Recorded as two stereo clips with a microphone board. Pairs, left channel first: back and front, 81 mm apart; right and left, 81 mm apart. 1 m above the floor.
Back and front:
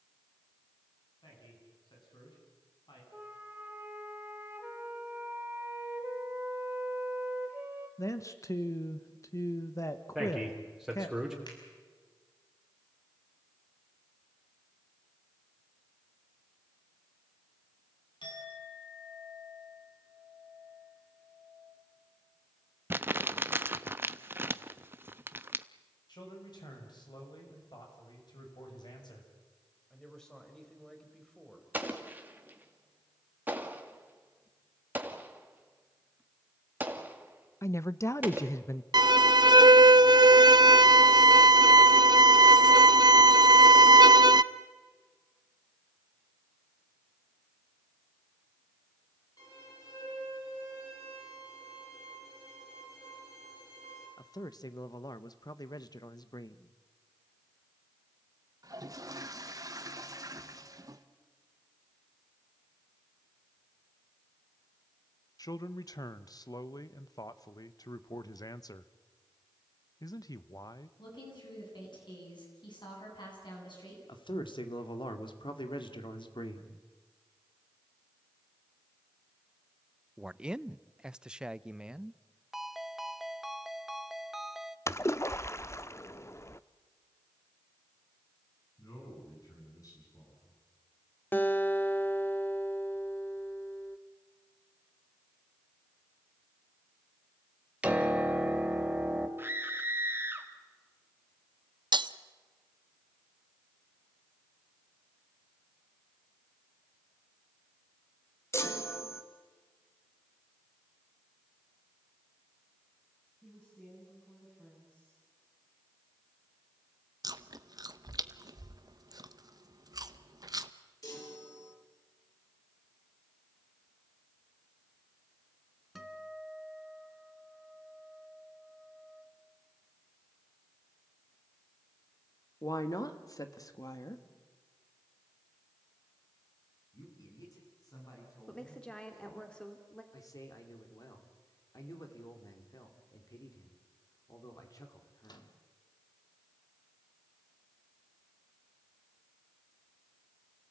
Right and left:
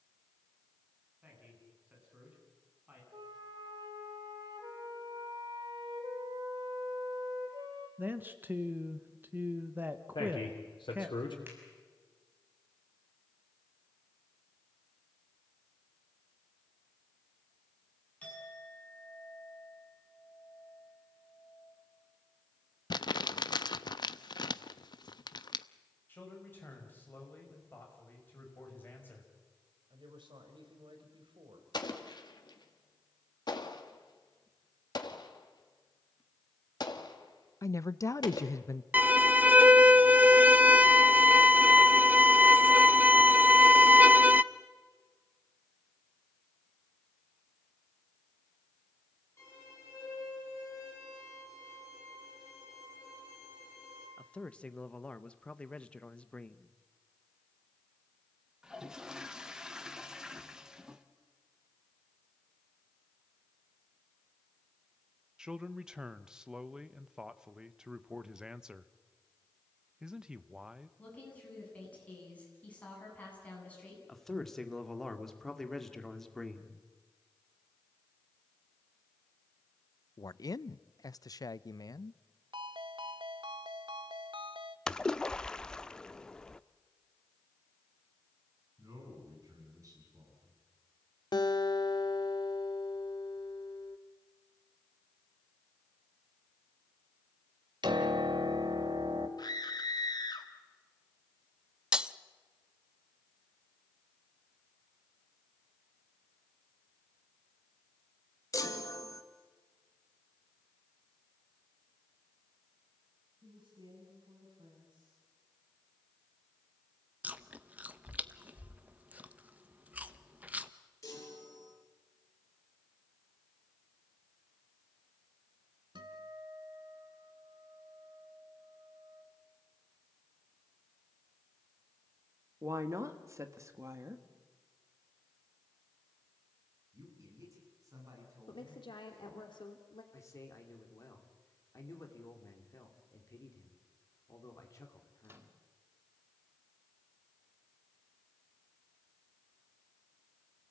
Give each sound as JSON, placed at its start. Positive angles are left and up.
{"t": 1.2, "sound": "a man speaking", "azimuth_deg": 160, "distance_m": 8.0}
{"t": 3.1, "sound": "a flute", "azimuth_deg": 70, "distance_m": 4.0}
{"t": 8.0, "sound": "a man speaking", "azimuth_deg": 150, "distance_m": 1.2}
{"t": 10.2, "sound": "a man speaking", "azimuth_deg": -90, "distance_m": 3.5}
{"t": 11.5, "sound": "a finger snap", "azimuth_deg": 155, "distance_m": 6.5}
{"t": 18.2, "sound": "a clink", "azimuth_deg": -165, "distance_m": 9.0}
{"t": 22.9, "sound": "crumpling", "azimuth_deg": -65, "distance_m": 0.6}
{"t": 26.1, "sound": "a man speaking", "azimuth_deg": -155, "distance_m": 6.0}
{"t": 29.9, "sound": "a man speaking", "azimuth_deg": 95, "distance_m": 4.5}
{"t": 31.7, "sound": "an explosion", "azimuth_deg": -65, "distance_m": 2.0}
{"t": 37.6, "sound": "a woman speaking", "azimuth_deg": -135, "distance_m": 0.6}
{"t": 38.9, "sound": "a violin", "azimuth_deg": 20, "distance_m": 0.6}
{"t": 49.4, "sound": "a violin", "azimuth_deg": -145, "distance_m": 9.5}
{"t": 54.2, "sound": "a man speaking", "azimuth_deg": -165, "distance_m": 0.9}
{"t": 58.6, "sound": "a toilet flushing", "azimuth_deg": 10, "distance_m": 1.2}
{"t": 65.4, "sound": "a man speaking", "azimuth_deg": 170, "distance_m": 0.9}
{"t": 71.0, "sound": "a woman speaking", "azimuth_deg": -160, "distance_m": 9.5}
{"t": 74.1, "sound": "a man speaking", "azimuth_deg": -175, "distance_m": 1.9}
{"t": 80.2, "sound": "a man speaking", "azimuth_deg": -75, "distance_m": 0.5}
{"t": 82.5, "sound": "a ringtone", "azimuth_deg": 85, "distance_m": 0.7}
{"t": 84.9, "sound": "a splash", "azimuth_deg": -165, "distance_m": 0.6}
{"t": 88.8, "sound": "a man speaking", "azimuth_deg": 135, "distance_m": 8.5}
{"t": 91.3, "sound": "a guitar", "azimuth_deg": -115, "distance_m": 1.3}
{"t": 97.8, "sound": "a piano", "azimuth_deg": 75, "distance_m": 2.0}
{"t": 99.4, "sound": "a scream", "azimuth_deg": -60, "distance_m": 2.5}
{"t": 101.9, "sound": "breaking glass", "azimuth_deg": 10, "distance_m": 0.8}
{"t": 108.5, "sound": "a chime", "azimuth_deg": -130, "distance_m": 1.8}
{"t": 113.4, "sound": "a woman speaking", "azimuth_deg": 105, "distance_m": 8.5}
{"t": 117.2, "sound": "chewing", "azimuth_deg": 20, "distance_m": 0.9}
{"t": 121.0, "sound": "a chime", "azimuth_deg": -140, "distance_m": 6.5}
{"t": 126.0, "sound": "a guitar", "azimuth_deg": 90, "distance_m": 3.0}
{"t": 132.6, "sound": "a woman speaking", "azimuth_deg": 140, "distance_m": 1.8}
{"t": 136.9, "sound": "a man speaking", "azimuth_deg": 140, "distance_m": 9.0}
{"t": 138.5, "sound": "a woman speaking", "azimuth_deg": -100, "distance_m": 2.5}
{"t": 140.1, "sound": "a man speaking", "azimuth_deg": -140, "distance_m": 3.5}
{"t": 145.2, "sound": "a microwave", "azimuth_deg": 150, "distance_m": 1.9}